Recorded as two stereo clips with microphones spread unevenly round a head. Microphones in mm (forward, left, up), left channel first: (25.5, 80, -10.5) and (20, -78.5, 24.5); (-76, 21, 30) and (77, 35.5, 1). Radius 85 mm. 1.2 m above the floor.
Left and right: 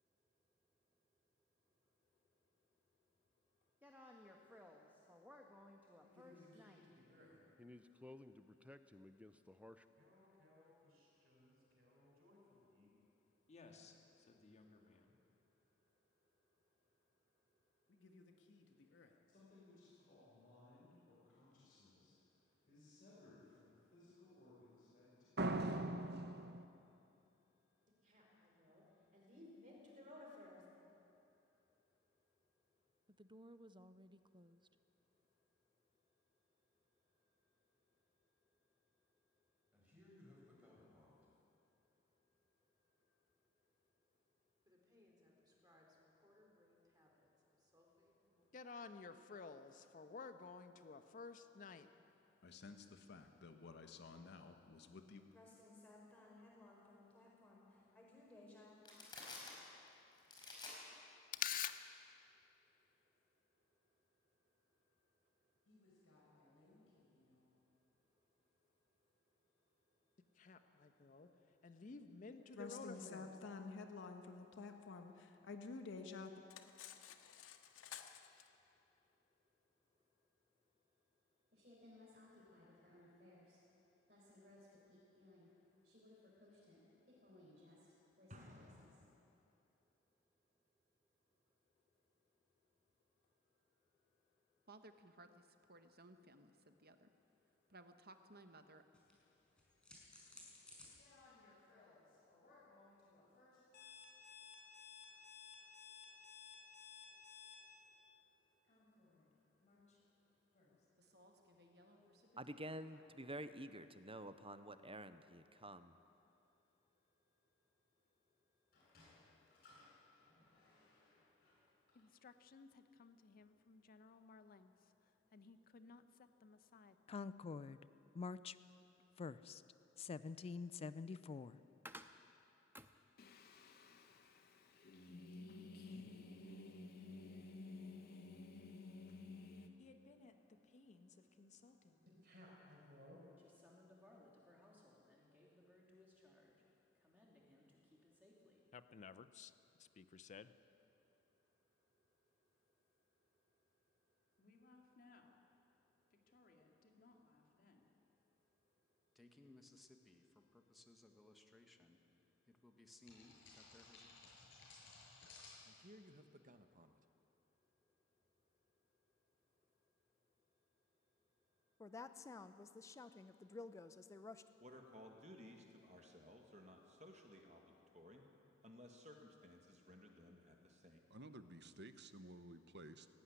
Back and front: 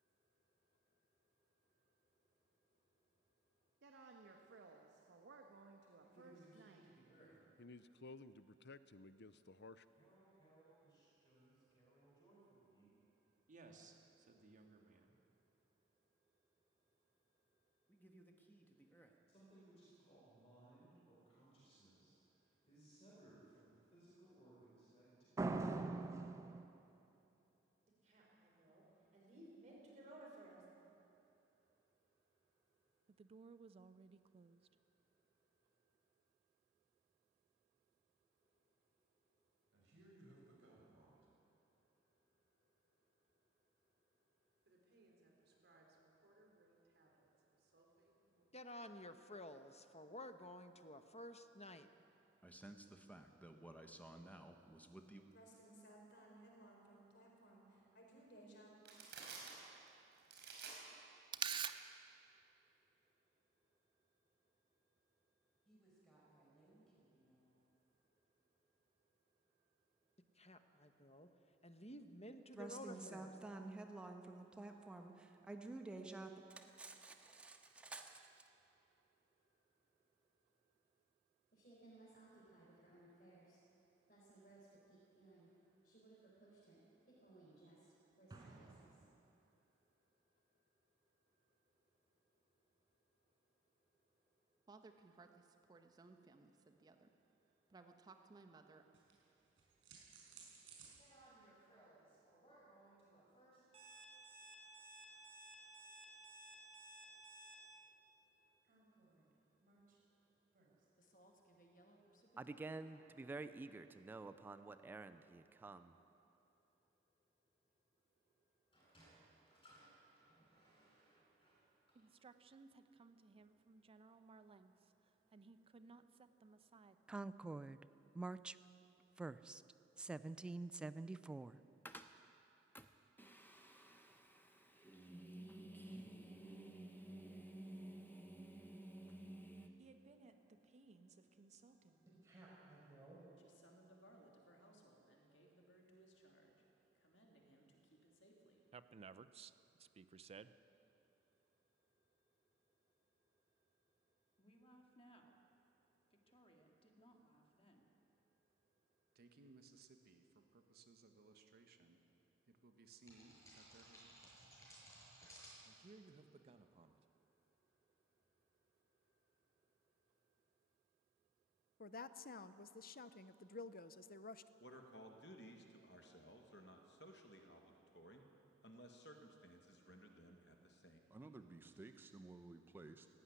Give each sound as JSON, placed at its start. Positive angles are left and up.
{"t": 3.8, "sound": "a woman speaking", "azimuth_deg": -10, "distance_m": 1.5}
{"t": 6.0, "sound": "a man speaking", "azimuth_deg": -125, "distance_m": 6.0}
{"t": 7.6, "sound": "a man speaking", "azimuth_deg": 180, "distance_m": 0.6}
{"t": 10.0, "sound": "a man speaking", "azimuth_deg": -110, "distance_m": 6.0}
{"t": 13.5, "sound": "a man speaking", "azimuth_deg": 40, "distance_m": 2.5}
{"t": 17.9, "sound": "a man speaking", "azimuth_deg": 105, "distance_m": 1.5}
{"t": 19.3, "sound": "a man speaking", "azimuth_deg": 135, "distance_m": 5.5}
{"t": 25.4, "sound": "a door slam", "azimuth_deg": -70, "distance_m": 0.8}
{"t": 27.9, "sound": "a woman speaking", "azimuth_deg": -45, "distance_m": 5.5}
{"t": 33.1, "sound": "a woman speaking", "azimuth_deg": -25, "distance_m": 0.5}
{"t": 39.7, "sound": "a man speaking", "azimuth_deg": -10, "distance_m": 7.5}
{"t": 44.6, "sound": "a woman speaking", "azimuth_deg": -25, "distance_m": 4.0}
{"t": 48.5, "sound": "a woman speaking", "azimuth_deg": 135, "distance_m": 1.0}
{"t": 52.4, "sound": "a man speaking", "azimuth_deg": 100, "distance_m": 1.3}
{"t": 55.3, "sound": "a woman speaking", "azimuth_deg": 170, "distance_m": 4.5}
{"t": 58.9, "sound": "crushing", "azimuth_deg": 20, "distance_m": 5.5}
{"t": 61.3, "sound": "a camera shutter", "azimuth_deg": 65, "distance_m": 0.8}
{"t": 65.7, "sound": "a woman speaking", "azimuth_deg": 100, "distance_m": 5.0}
{"t": 70.2, "sound": "a woman speaking", "azimuth_deg": 135, "distance_m": 1.2}
{"t": 72.5, "sound": "a woman speaking", "azimuth_deg": 90, "distance_m": 1.2}
{"t": 76.5, "sound": "cutlery clinking", "azimuth_deg": 90, "distance_m": 1.3}
{"t": 81.5, "sound": "a woman speaking", "azimuth_deg": -135, "distance_m": 4.5}
{"t": 88.3, "sound": "an explosion", "azimuth_deg": -70, "distance_m": 2.5}
{"t": 94.7, "sound": "a woman speaking", "azimuth_deg": -65, "distance_m": 1.1}
{"t": 98.9, "sound": "tearing paper", "azimuth_deg": 0, "distance_m": 5.5}
{"t": 101.0, "sound": "a woman speaking", "azimuth_deg": 130, "distance_m": 8.0}
{"t": 103.7, "sound": "an alarm clock", "azimuth_deg": 60, "distance_m": 3.5}
{"t": 108.6, "sound": "a woman speaking", "azimuth_deg": 40, "distance_m": 6.0}
{"t": 111.0, "sound": "a woman speaking", "azimuth_deg": -125, "distance_m": 2.5}
{"t": 112.4, "sound": "a man speaking", "azimuth_deg": -40, "distance_m": 0.7}
{"t": 118.7, "sound": "a sliding door", "azimuth_deg": 130, "distance_m": 9.0}
{"t": 122.0, "sound": "a woman speaking", "azimuth_deg": 60, "distance_m": 1.0}
{"t": 127.1, "sound": "a woman speaking", "azimuth_deg": 75, "distance_m": 0.6}
{"t": 131.8, "sound": "a cupboard door", "azimuth_deg": -130, "distance_m": 0.6}
{"t": 133.2, "sound": "singing", "azimuth_deg": 105, "distance_m": 1.4}
{"t": 139.8, "sound": "a woman speaking", "azimuth_deg": 45, "distance_m": 1.6}
{"t": 142.1, "sound": "a woman speaking", "azimuth_deg": -70, "distance_m": 5.0}
{"t": 143.4, "sound": "a man speaking", "azimuth_deg": -175, "distance_m": 3.0}
{"t": 148.7, "sound": "a man speaking", "azimuth_deg": 50, "distance_m": 0.7}
{"t": 154.4, "sound": "a woman speaking", "azimuth_deg": 130, "distance_m": 2.0}
{"t": 159.2, "sound": "a man speaking", "azimuth_deg": 0, "distance_m": 1.7}
{"t": 163.1, "sound": "typing on a keyboard", "azimuth_deg": 115, "distance_m": 7.5}
{"t": 165.7, "sound": "a man speaking", "azimuth_deg": -50, "distance_m": 1.0}
{"t": 171.8, "sound": "a woman speaking", "azimuth_deg": 155, "distance_m": 0.7}
{"t": 174.6, "sound": "a man speaking", "azimuth_deg": -150, "distance_m": 1.9}
{"t": 181.1, "sound": "a man speaking", "azimuth_deg": -70, "distance_m": 0.9}